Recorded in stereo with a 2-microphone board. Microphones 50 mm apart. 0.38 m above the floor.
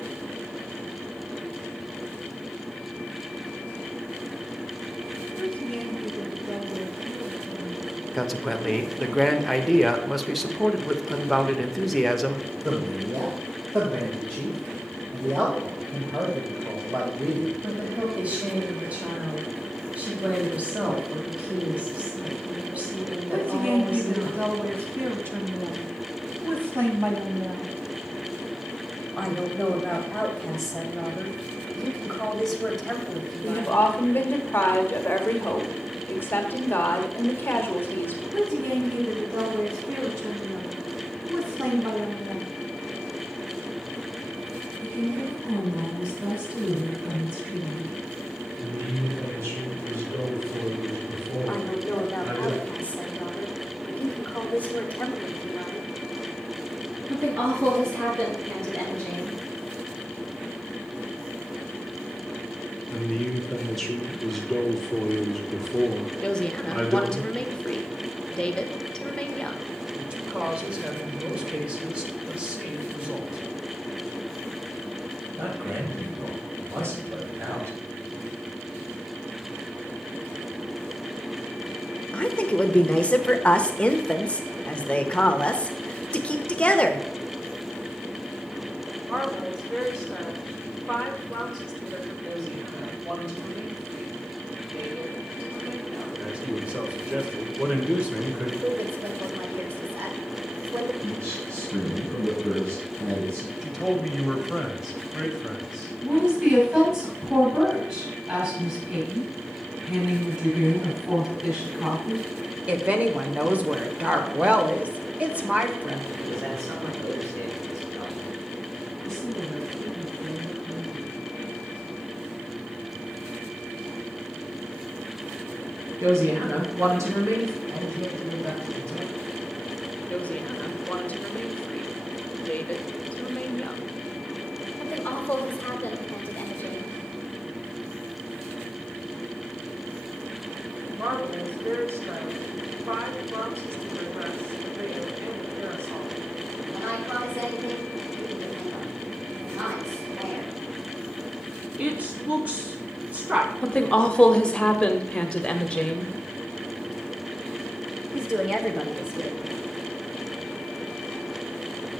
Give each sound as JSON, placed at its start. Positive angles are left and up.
{"t": 5.4, "sound": "a woman speaking", "side_deg": 35, "distance_m": 1.0}
{"t": 8.1, "sound": "a man speaking", "side_deg": -5, "distance_m": 0.8}
{"t": 12.6, "sound": "a man speaking", "side_deg": -35, "distance_m": 1.6}
{"t": 17.6, "sound": "a woman speaking", "side_deg": -30, "distance_m": 2.0}
{"t": 23.3, "sound": "a woman speaking", "side_deg": -50, "distance_m": 1.9}
{"t": 29.2, "sound": "a woman speaking", "side_deg": 0, "distance_m": 1.9}
{"t": 33.4, "sound": "a woman speaking", "side_deg": 40, "distance_m": 1.4}
{"t": 38.3, "sound": "a woman speaking", "side_deg": -55, "distance_m": 4.0}
{"t": 44.8, "sound": "a woman speaking", "side_deg": -30, "distance_m": 4.5}
{"t": 48.6, "sound": "a man speaking", "side_deg": -60, "distance_m": 3.0}
{"t": 51.5, "sound": "a woman speaking", "side_deg": 25, "distance_m": 1.2}
{"t": 57.1, "sound": "a woman speaking", "side_deg": -60, "distance_m": 5.5}
{"t": 62.9, "sound": "a man speaking", "side_deg": 0, "distance_m": 1.0}
{"t": 66.2, "sound": "a woman speaking", "side_deg": 15, "distance_m": 0.8}
{"t": 70.0, "sound": "a man speaking", "side_deg": -20, "distance_m": 1.8}
{"t": 75.4, "sound": "a man speaking", "side_deg": -55, "distance_m": 2.5}
{"t": 82.1, "sound": "a woman speaking", "side_deg": 20, "distance_m": 0.8}
{"t": 89.0, "sound": "a woman speaking", "side_deg": -15, "distance_m": 1.4}
{"t": 92.2, "sound": "a woman speaking", "side_deg": -30, "distance_m": 2.0}
{"t": 96.2, "sound": "a man speaking", "side_deg": -25, "distance_m": 1.3}
{"t": 98.6, "sound": "a woman speaking", "side_deg": -50, "distance_m": 1.2}
{"t": 101.0, "sound": "a man speaking", "side_deg": -65, "distance_m": 2.5}
{"t": 103.6, "sound": "a man speaking", "side_deg": -15, "distance_m": 2.5}
{"t": 106.0, "sound": "a woman speaking", "side_deg": -25, "distance_m": 4.0}
{"t": 112.7, "sound": "a woman speaking", "side_deg": -30, "distance_m": 1.0}
{"t": 116.1, "sound": "a man speaking", "side_deg": -60, "distance_m": 3.5}
{"t": 119.0, "sound": "a woman speaking", "side_deg": -75, "distance_m": 5.0}
{"t": 126.0, "sound": "a woman speaking", "side_deg": -70, "distance_m": 3.0}
{"t": 127.7, "sound": "a man speaking", "side_deg": -65, "distance_m": 4.5}
{"t": 130.1, "sound": "a woman speaking", "side_deg": 25, "distance_m": 0.9}
{"t": 134.8, "sound": "a woman speaking", "side_deg": 35, "distance_m": 1.4}
{"t": 140.9, "sound": "a woman speaking", "side_deg": -55, "distance_m": 1.5}
{"t": 146.6, "sound": "a woman speaking", "side_deg": -55, "distance_m": 4.5}
{"t": 151.8, "sound": "a woman speaking", "side_deg": -30, "distance_m": 0.9}
{"t": 153.6, "sound": "a woman speaking", "side_deg": 20, "distance_m": 1.1}
{"t": 158.1, "sound": "a woman speaking", "side_deg": -15, "distance_m": 1.0}